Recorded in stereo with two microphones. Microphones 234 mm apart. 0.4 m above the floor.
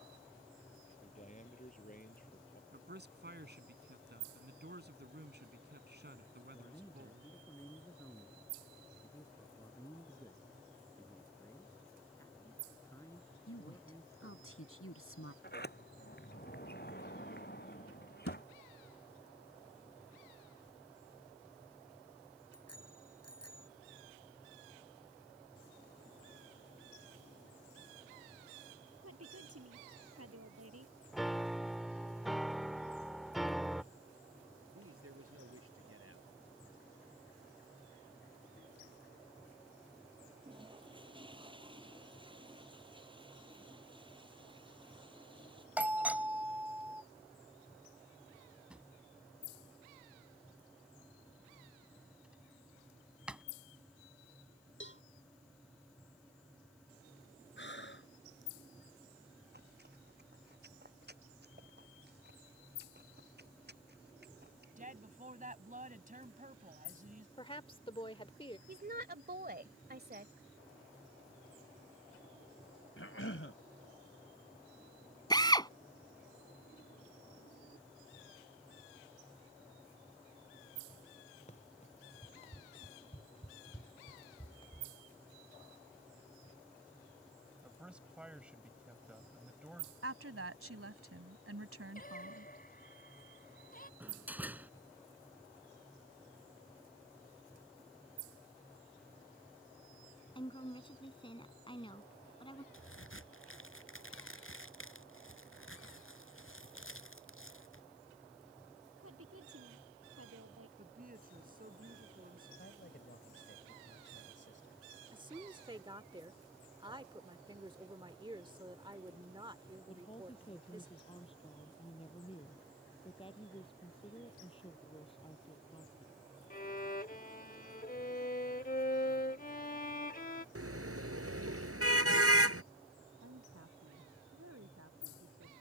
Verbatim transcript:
The diameters range from... A brisk fire should be kept up, and the doors of the room should be kept shut if the weather is cold. You wait. I'll teach you to smile. Be good to me, cried the old lady. Please, there was no wish to get out. Before that blood had turned purple, as it is. Perhaps the boy had feared. He's not a boy, I said. A brisk fire should be kept up, and the doors... After that, she left him and returned home. I'm growing wretchedly thin, I know, but I want... Could be good to me, cried the old lady. But Beatrice, so beautiful and so I'd like a walking stick with my sister. As soon as Faye got there, I put my fingers over my ears so that I would not hear the report. He told to Missus Armstrong he never knew, but that he was considerate and chivalrous also possible.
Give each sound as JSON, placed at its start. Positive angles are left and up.
{"t": 1.0, "sound": "a man speaking", "side_deg": 30}
{"t": 2.7, "sound": "a man speaking", "side_deg": -45}
{"t": 6.5, "sound": "a man speaking", "side_deg": 10}
{"t": 13.5, "sound": "a woman speaking", "side_deg": 65}
{"t": 15.4, "sound": "a sliding door", "side_deg": 45}
{"t": 18.3, "sound": "a thud", "side_deg": 70}
{"t": 22.5, "sound": "a bicycle bell", "side_deg": 85}
{"t": 29.0, "sound": "a woman speaking", "side_deg": -80}
{"t": 31.1, "sound": "a piano", "side_deg": 0}
{"t": 34.7, "sound": "a man speaking", "side_deg": -70}
{"t": 40.4, "sound": "a toilet flushing", "side_deg": -20}
{"t": 45.8, "sound": "a doorbell", "side_deg": -5}
{"t": 48.7, "sound": "a drawer", "side_deg": -5}
{"t": 54.8, "sound": "a cowbell", "side_deg": 55}
{"t": 57.6, "sound": "breathing", "side_deg": 50}
{"t": 59.5, "sound": "chewing", "side_deg": -45}
{"t": 64.8, "sound": "a woman speaking", "side_deg": -35}
{"t": 67.4, "sound": "a woman speaking", "side_deg": 20}
{"t": 68.7, "sound": "a woman speaking", "side_deg": -40}
{"t": 73.0, "sound": "a cough", "side_deg": 60}
{"t": 75.3, "sound": "a drill", "side_deg": 15}
{"t": 81.5, "sound": "running footsteps", "side_deg": 30}
{"t": 87.6, "sound": "a man speaking", "side_deg": -5}
{"t": 90.0, "sound": "a woman speaking", "side_deg": -70}
{"t": 92.0, "sound": "singing", "side_deg": 35}
{"t": 94.0, "sound": "a door slam", "side_deg": -5}
{"t": 100.3, "sound": "a woman speaking", "side_deg": 20}
{"t": 102.7, "sound": "a crack", "side_deg": 60}
{"t": 109.0, "sound": "a woman speaking", "side_deg": -65}
{"t": 110.8, "sound": "a woman speaking", "side_deg": -35}
{"t": 112.6, "sound": "a man speaking", "side_deg": 50}
{"t": 115.1, "sound": "a woman speaking", "side_deg": -20}
{"t": 119.9, "sound": "a woman speaking", "side_deg": 25}
{"t": 126.5, "sound": "a violin", "side_deg": 35}
{"t": 130.6, "sound": "a car horn", "side_deg": -75}
{"t": 133.2, "sound": "a woman speaking", "side_deg": -85}